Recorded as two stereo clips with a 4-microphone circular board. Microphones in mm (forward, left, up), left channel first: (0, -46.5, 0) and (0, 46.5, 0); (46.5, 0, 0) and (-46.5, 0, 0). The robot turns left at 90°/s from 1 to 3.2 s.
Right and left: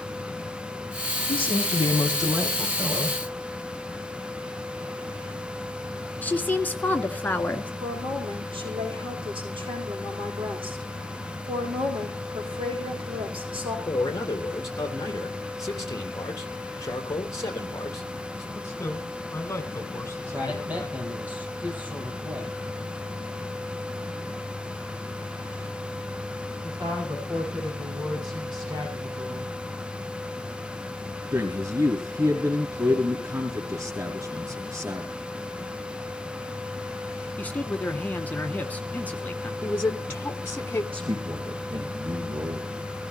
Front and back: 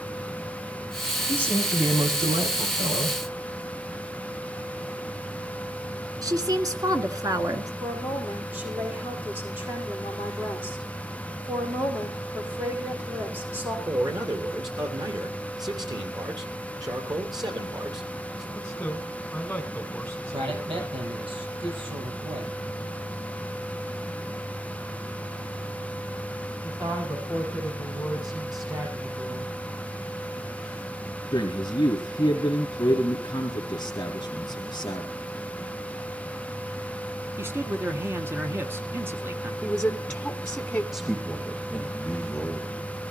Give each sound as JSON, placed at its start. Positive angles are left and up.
{"t": 1.3, "sound": "a man speaking", "azimuth_deg": -60, "distance_m": 7.5}
{"t": 6.2, "sound": "a woman speaking", "azimuth_deg": -155, "distance_m": 1.7}
{"t": 7.8, "sound": "a woman speaking", "azimuth_deg": 110, "distance_m": 7.0}
{"t": 13.9, "sound": "a man speaking", "azimuth_deg": -140, "distance_m": 3.0}
{"t": 18.6, "sound": "a man speaking", "azimuth_deg": -65, "distance_m": 1.3}
{"t": 20.3, "sound": "a man speaking", "azimuth_deg": 165, "distance_m": 6.0}
{"t": 26.6, "sound": "a woman speaking", "azimuth_deg": 135, "distance_m": 9.0}
{"t": 31.3, "sound": "a man speaking", "azimuth_deg": 35, "distance_m": 2.5}
{"t": 37.4, "sound": "a man speaking", "azimuth_deg": -145, "distance_m": 1.4}
{"t": 39.6, "sound": "a woman speaking", "azimuth_deg": -65, "distance_m": 1.1}
{"t": 40.9, "sound": "a man speaking", "azimuth_deg": 95, "distance_m": 4.5}